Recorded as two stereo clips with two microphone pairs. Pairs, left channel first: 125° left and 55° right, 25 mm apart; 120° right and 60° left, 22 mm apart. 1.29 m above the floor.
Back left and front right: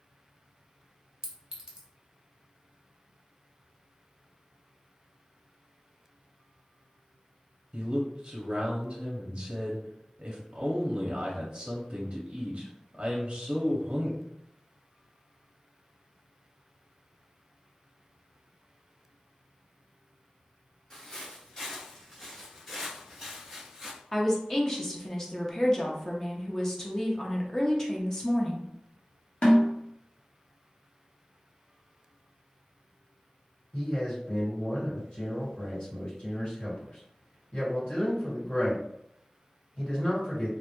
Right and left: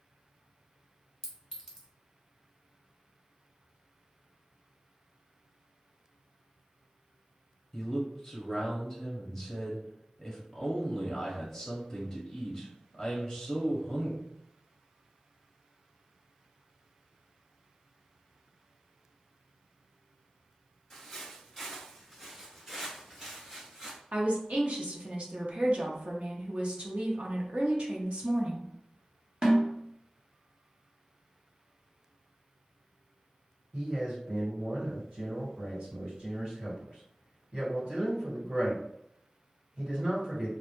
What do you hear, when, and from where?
1.2 s a clink: 5° right, 0.7 m
7.7 s a man speaking: 40° right, 0.6 m
20.9 s footsteps: 165° left, 1.5 m; by 24.0 s 10° left, 1.4 m
24.1 s a woman speaking: 45° left, 0.7 m
29.4 s a snare drum: 110° left, 0.8 m
33.7 s a man speaking: 80° left, 1.5 m